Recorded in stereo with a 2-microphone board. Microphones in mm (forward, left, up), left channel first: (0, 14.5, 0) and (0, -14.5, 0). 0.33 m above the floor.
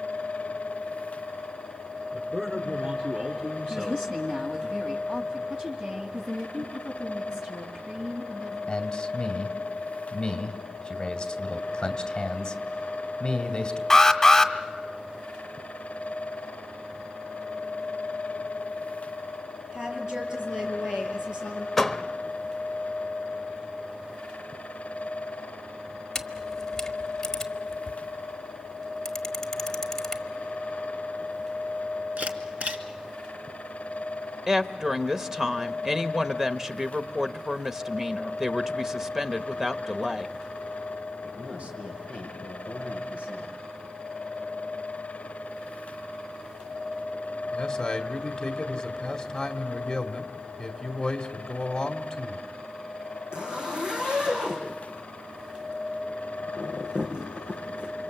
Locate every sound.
2.1 s a man speaking: 35° right (ahead or behind), 4 m; by 4.7 s 70° right (ahead or behind), 3.5 m
3.7 s a woman speaking: 35° right (ahead or behind), 1.9 m
5.5 s a woman speaking: 55° right (ahead or behind), 3.5 m
8.7 s a man speaking: 30° left (ahead or behind), 2 m
13.9 s an alarm: 15° left (ahead or behind), 1.3 m
19.7 s a woman speaking: 30° right (ahead or behind), 7 m
21.8 s a door slam: 10° left (ahead or behind), 1.1 m
26.1 s a camera shutter: 20° left (ahead or behind), 1.5 m
32.2 s a camera shutter: 60° right (ahead or behind), 1.8 m
34.5 s a woman speaking: 15° right (ahead or behind), 0.9 m
41.2 s a man speaking: 40° right (ahead or behind), 7 m
47.5 s a man speaking: 20° left (ahead or behind), 1.8 m
53.3 s a zipper: 40° right (ahead or behind), 5 m